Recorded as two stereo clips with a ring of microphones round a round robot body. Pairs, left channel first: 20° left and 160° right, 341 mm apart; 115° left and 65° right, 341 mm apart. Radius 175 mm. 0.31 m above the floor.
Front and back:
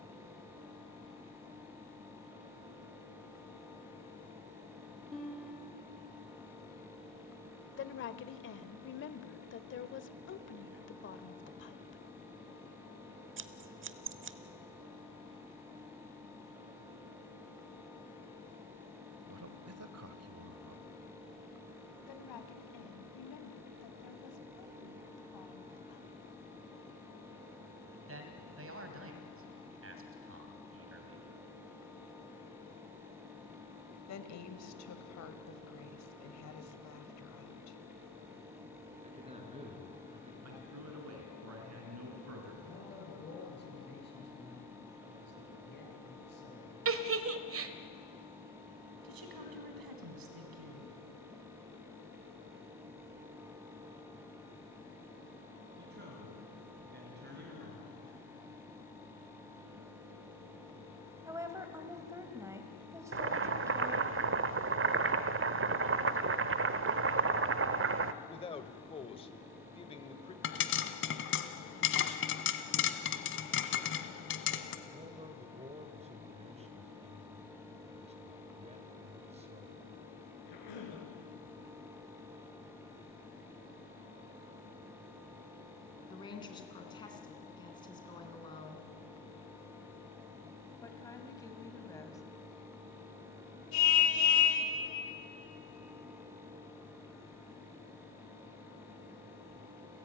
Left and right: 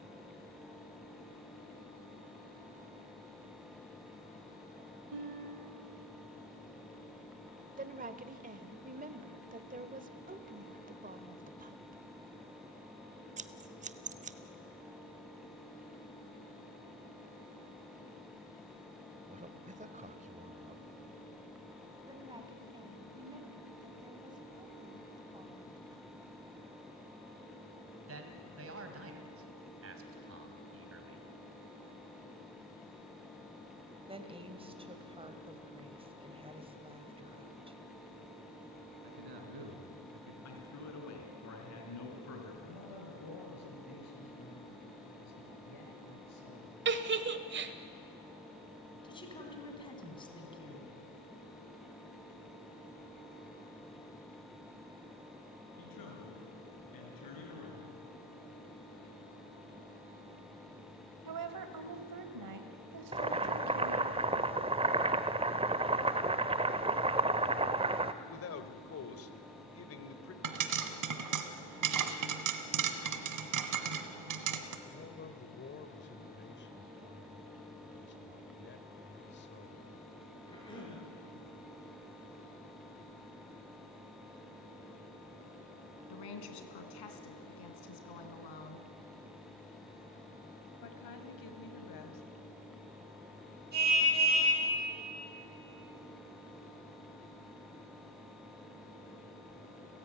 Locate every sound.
5.1 s a guitar: 65° right, 3.5 m
7.8 s a woman speaking: 15° right, 1.0 m
13.4 s scissors: 125° right, 0.8 m
19.3 s a man speaking: 130° right, 1.2 m
22.1 s a woman speaking: 10° left, 3 m
28.1 s a man speaking: 110° right, 2.5 m
34.1 s a woman speaking: 5° left, 2 m
39.0 s a man speaking: 85° right, 3.5 m
40.5 s a man speaking: 155° left, 4 m
42.6 s a man speaking: 85° left, 6.5 m
46.9 s a giggle: 115° right, 1.2 m
49.0 s a woman speaking: 170° right, 3 m
55.8 s a man speaking: 140° left, 6.5 m
61.2 s a woman speaking: 75° right, 1.5 m
63.1 s boiling: 130° right, 0.7 m
68.2 s a man speaking: 90° left, 1.5 m
70.4 s a pop: 35° right, 1.5 m
74.9 s a man speaking: 145° left, 1.6 m
80.5 s a cough: 35° left, 7 m
86.1 s a woman speaking: 100° left, 3 m
90.8 s a woman speaking: 100° left, 2.5 m
93.7 s a car horn: 5° right, 9.5 m